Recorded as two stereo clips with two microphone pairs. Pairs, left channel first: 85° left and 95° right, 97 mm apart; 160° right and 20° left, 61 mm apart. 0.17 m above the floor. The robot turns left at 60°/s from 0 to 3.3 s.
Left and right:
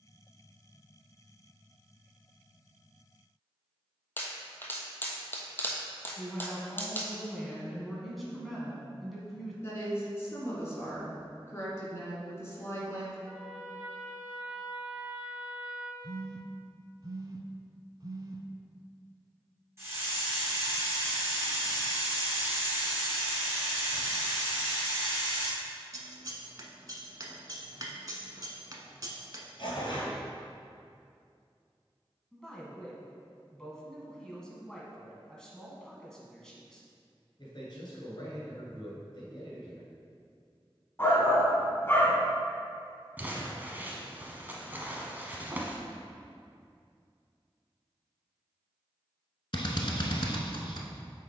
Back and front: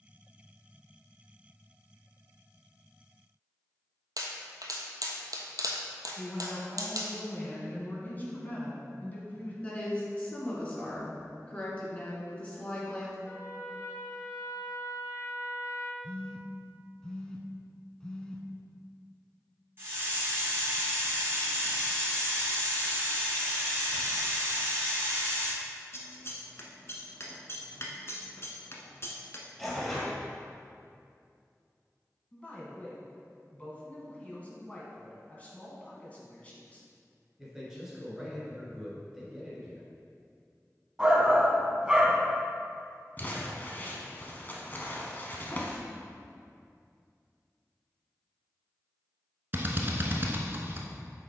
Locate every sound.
4.2 s a pop: 15° left, 1.0 m
6.2 s a woman speaking: straight behind, 1.5 m
9.6 s a woman speaking: 140° left, 1.8 m
13.2 s a trumpet: 170° right, 1.8 m
16.0 s a phone buzzing: 80° right, 0.6 m
19.8 s a hiss: 35° right, 2.0 m
25.9 s scissors: 130° right, 0.9 m
29.6 s tearing paper: 120° left, 2.0 m
32.3 s a man speaking: 165° left, 1.4 m
37.4 s a man speaking: 115° left, 2 m
41.0 s a shout: 70° left, 1.0 m
43.2 s crumpling: 140° right, 0.9 m
49.5 s a drill: 65° left, 0.8 m